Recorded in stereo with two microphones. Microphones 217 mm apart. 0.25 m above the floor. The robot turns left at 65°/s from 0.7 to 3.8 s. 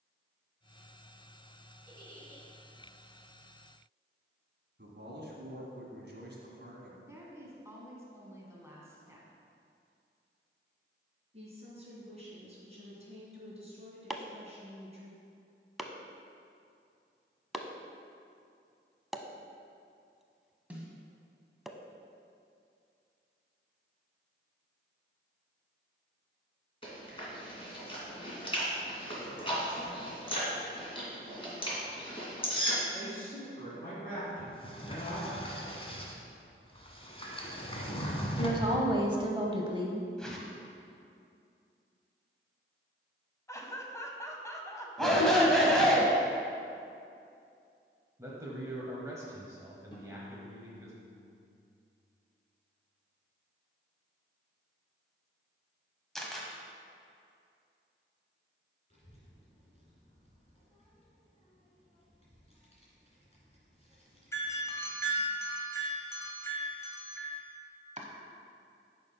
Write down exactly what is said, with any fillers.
There is always only the last step. These sensory wishes, which have attained to a distorted expression in the dream. A secret I wrapped in an iron. Yet always devotedly. Let the reader arrest himself in the act of reading this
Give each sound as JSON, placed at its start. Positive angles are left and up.
{"t": 1.9, "sound": "a giggle", "azimuth_deg": -95, "distance_m": 1.8}
{"t": 4.8, "sound": "a man speaking", "side_deg": -50, "distance_m": 1.8}
{"t": 7.1, "sound": "a woman speaking", "side_deg": -10, "distance_m": 1.9}
{"t": 11.3, "sound": "a woman speaking", "side_deg": -30, "distance_m": 3.0}
{"t": 14.1, "sound": "chopping", "side_deg": 0, "distance_m": 0.6}
{"t": 20.7, "sound": "a snare drum", "side_deg": -5, "distance_m": 1.4}
{"t": 26.8, "sound": "chewing", "side_deg": 25, "distance_m": 2.5}
{"t": 32.9, "sound": "a man speaking", "side_deg": 25, "distance_m": 2.5}
{"t": 34.4, "sound": "a sliding door", "side_deg": 25, "distance_m": 1.3}
{"t": 38.4, "sound": "a woman speaking", "side_deg": -20, "distance_m": 1.1}
{"t": 40.2, "sound": "a whoosh", "side_deg": 5, "distance_m": 1.3}
{"t": 43.5, "sound": "laughter", "side_deg": 15, "distance_m": 1.2}
{"t": 45.0, "sound": "a shout", "side_deg": 0, "distance_m": 1.7}
{"t": 48.2, "sound": "a man speaking", "side_deg": -15, "distance_m": 1.3}
{"t": 49.9, "sound": "a piano", "side_deg": 20, "distance_m": 2.0}
{"t": 56.1, "sound": "a camera shutter", "side_deg": 0, "distance_m": 1.3}
{"t": 58.9, "sound": "a child speaking", "side_deg": 30, "distance_m": 2.5}
{"t": 64.3, "sound": "a doorbell", "side_deg": 15, "distance_m": 1.4}
{"t": 68.0, "sound": "chopping", "side_deg": -35, "distance_m": 1.0}